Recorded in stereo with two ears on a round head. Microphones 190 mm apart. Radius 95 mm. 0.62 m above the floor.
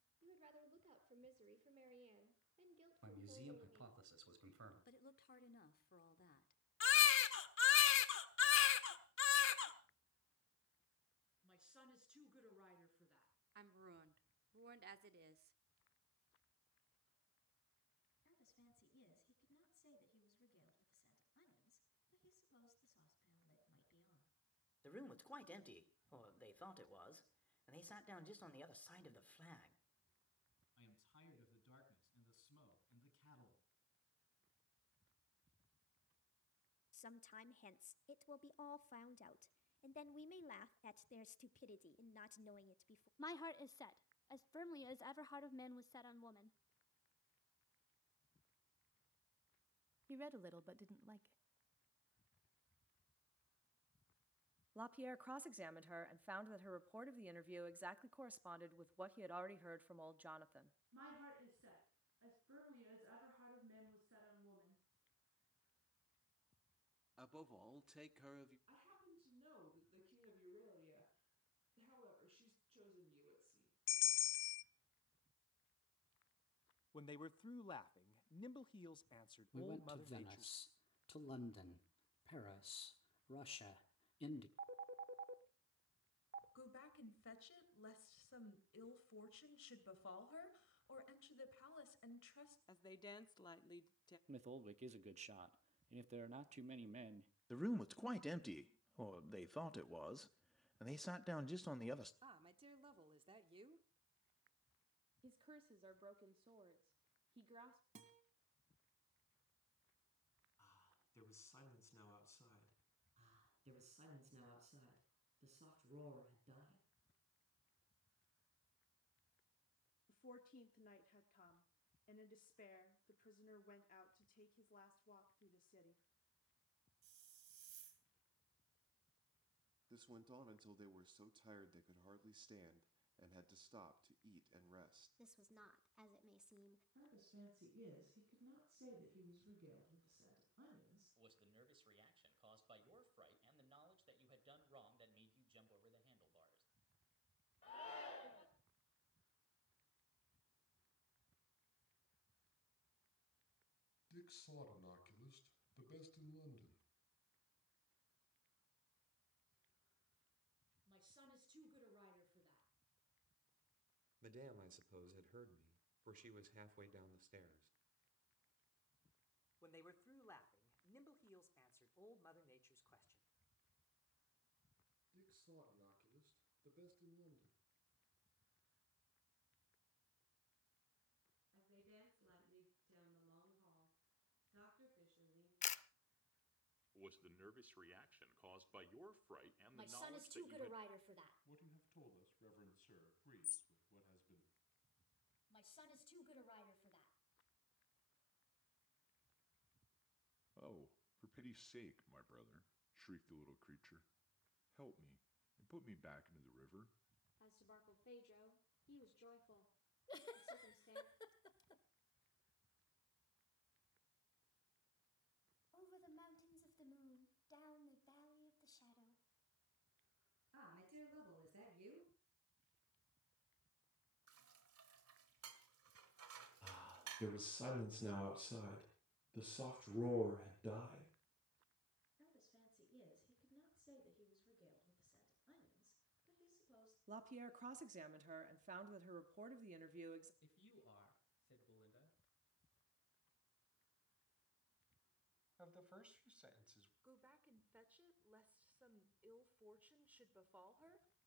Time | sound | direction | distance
0.2 | a woman speaking | 30° right (ahead or behind) | 1.8 m
3.0 | a man speaking | 70° right (ahead or behind) | 4 m
4.8 | a woman speaking | 45° left (ahead or behind) | 1.4 m
6.8 | a baby crying | 65° left (ahead or behind) | 1.4 m
11.4 | a woman speaking | 5° right (ahead or behind) | 7 m
13.6 | a woman speaking | 50° right (ahead or behind) | 1.3 m
18.2 | a woman speaking | 50° left (ahead or behind) | 5.5 m
24.8 | a man speaking | 5° left (ahead or behind) | 2 m
30.8 | a man speaking | 70° left (ahead or behind) | 5 m
36.9 | a woman speaking | 35° left (ahead or behind) | 0.8 m
43.2 | a woman speaking | 15° left (ahead or behind) | 0.6 m
50.1 | a woman speaking | 10° right (ahead or behind) | 0.6 m
54.8 | a woman speaking | 5° right (ahead or behind) | 0.8 m
60.9 | a woman speaking | 75° right (ahead or behind) | 7.5 m
67.2 | a man speaking | 5° right (ahead or behind) | 1.2 m
68.7 | a woman speaking | 30° right (ahead or behind) | 6 m
73.9 | a bell | 60° left (ahead or behind) | 0.5 m
76.9 | a man speaking | 20° left (ahead or behind) | 0.5 m
79.5 | a man speaking | 25° left (ahead or behind) | 1.3 m
84.6 | a phone ringing | 50° right (ahead or behind) | 1.0 m
86.5 | a woman speaking | 65° left (ahead or behind) | 3 m
92.7 | a woman speaking | 20° left (ahead or behind) | 1.0 m
94.3 | a man speaking | 30° right (ahead or behind) | 0.9 m
97.5 | a man speaking | centre (ahead or behind) | 0.7 m
102.2 | a woman speaking | 25° right (ahead or behind) | 1.5 m
105.2 | a woman speaking | 25° right (ahead or behind) | 1.4 m
108.0 | a guitar | 35° right (ahead or behind) | 1.5 m
110.6 | a man speaking | 15° left (ahead or behind) | 6.5 m
113.2 | a man speaking | 35° right (ahead or behind) | 5.5 m
120.1 | a woman speaking | 40° left (ahead or behind) | 1.5 m
127.0 | a hiss | 70° right (ahead or behind) | 3.5 m
129.9 | a man speaking | 20° right (ahead or behind) | 1.1 m
135.2 | a woman speaking | 5° right (ahead or behind) | 1.3 m
136.9 | a woman speaking | 50° right (ahead or behind) | 6 m
141.2 | a man speaking | 25° right (ahead or behind) | 3 m
147.6 | a shout | 30° left (ahead or behind) | 3 m
154.1 | a man speaking | 50° left (ahead or behind) | 5 m
160.9 | a woman speaking | 20° right (ahead or behind) | 7.5 m
164.2 | a man speaking | 40° right (ahead or behind) | 1.9 m
169.6 | a man speaking | 15° left (ahead or behind) | 2 m
175.1 | a man speaking | 40° right (ahead or behind) | 9 m
181.5 | a woman speaking | 75° right (ahead or behind) | 9.5 m
185.6 | a camera shutter | 35° left (ahead or behind) | 0.6 m
186.9 | a man speaking | 10° right (ahead or behind) | 1.5 m
189.7 | a woman speaking | 25° right (ahead or behind) | 2 m
191.4 | a man speaking | 40° left (ahead or behind) | 4.5 m
193.4 | a bird | 75° left (ahead or behind) | 0.6 m
195.5 | a woman speaking | 25° left (ahead or behind) | 3.5 m
200.6 | a man speaking | centre (ahead or behind) | 0.8 m
207.4 | a woman speaking | 50° left (ahead or behind) | 2 m
210.1 | a giggle | 20° left (ahead or behind) | 1.1 m
215.7 | a woman speaking | 20° left (ahead or behind) | 4 m
220.5 | a woman speaking | 85° right | 9 m
224.3 | dishes clattering | 80° right | 1.9 m
226.6 | a man speaking | 5° right (ahead or behind) | 9 m
232.2 | a woman speaking | 5° right (ahead or behind) | 10 m
237.1 | a woman speaking | 35° right (ahead or behind) | 1.4 m
240.4 | a man speaking | 55° left (ahead or behind) | 3.5 m
245.6 | a man speaking | 5° right (ahead or behind) | 3 m
247.0 | a woman speaking | 10° right (ahead or behind) | 2.5 m